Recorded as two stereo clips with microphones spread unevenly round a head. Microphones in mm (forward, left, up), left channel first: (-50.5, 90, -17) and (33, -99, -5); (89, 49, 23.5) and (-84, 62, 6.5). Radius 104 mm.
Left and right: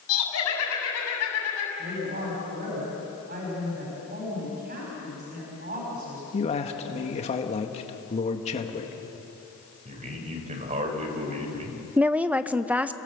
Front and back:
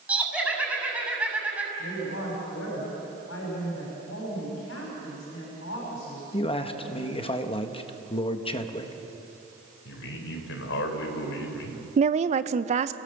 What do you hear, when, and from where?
0.1 s laughter: 95° left, 6 m
1.8 s a woman speaking: 20° right, 5.5 m
6.3 s a man speaking: 55° left, 1.6 m
9.8 s a man speaking: 10° right, 3.5 m
12.0 s a woman speaking: 150° right, 0.6 m